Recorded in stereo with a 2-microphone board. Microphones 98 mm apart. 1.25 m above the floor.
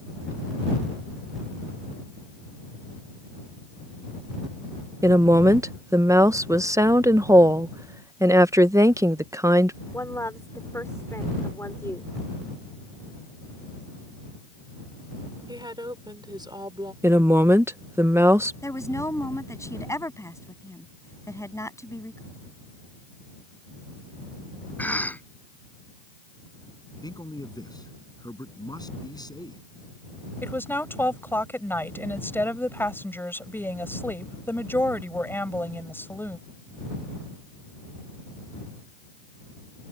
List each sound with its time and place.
5.0 s a woman speaking: 35° right (ahead or behind)
9.9 s a woman speaking: 30° left (ahead or behind)
15.5 s a woman speaking: 50° right (ahead or behind)
17.0 s a woman speaking: 25° right (ahead or behind)
18.6 s a woman speaking: 30° left (ahead or behind)
24.8 s a cough: 15° left (ahead or behind)
27.0 s a man speaking: 45° left (ahead or behind)
30.4 s a woman speaking: 20° left (ahead or behind)